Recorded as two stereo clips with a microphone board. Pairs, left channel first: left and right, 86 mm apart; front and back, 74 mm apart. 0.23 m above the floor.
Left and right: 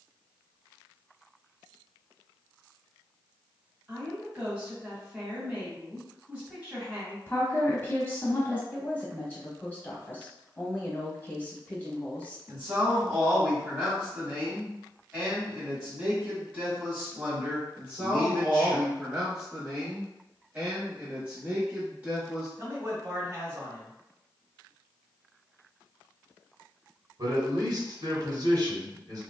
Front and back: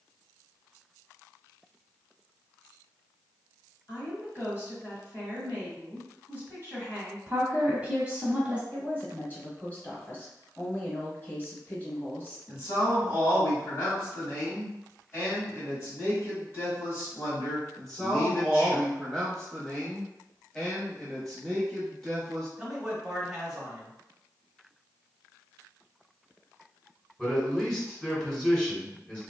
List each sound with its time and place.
3.9 s a woman speaking: 25° right, 1.6 m
7.3 s a woman speaking: 125° left, 1.2 m
8.7 s a woman speaking: 40° left, 1.1 m
12.5 s a man speaking: 30° right, 1.6 m
17.8 s a man speaking: 75° right, 0.9 m
22.6 s a man speaking: 100° right, 1.1 m
27.2 s a man speaking: 70° right, 1.7 m